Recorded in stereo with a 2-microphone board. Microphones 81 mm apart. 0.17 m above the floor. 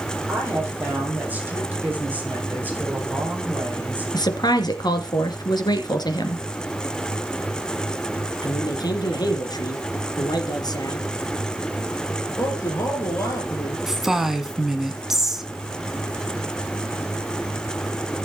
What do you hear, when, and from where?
0.3 s a woman speaking: 20° right (ahead or behind), 6 m
4.1 s a woman speaking: 55° left (ahead or behind), 2.5 m
8.4 s a man speaking: 55° left (ahead or behind), 2.5 m
12.3 s a man speaking: 35° left (ahead or behind), 3 m
13.9 s a woman speaking: 5° right (ahead or behind), 1.6 m